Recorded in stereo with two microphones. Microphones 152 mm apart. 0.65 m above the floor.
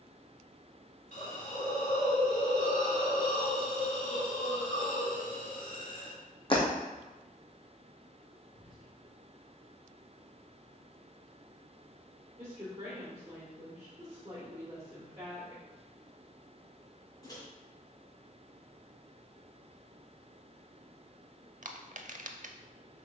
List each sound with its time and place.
1.1 s a hiss: 55° left (ahead or behind), 1.9 m
6.5 s breaking glass: 35° left (ahead or behind), 2.5 m
8.5 s whispering: 15° left (ahead or behind), 2.5 m
12.4 s a woman speaking: 25° right (ahead or behind), 2 m
17.2 s a microwave: 25° left (ahead or behind), 2.5 m
21.6 s crushing: 55° right (ahead or behind), 0.6 m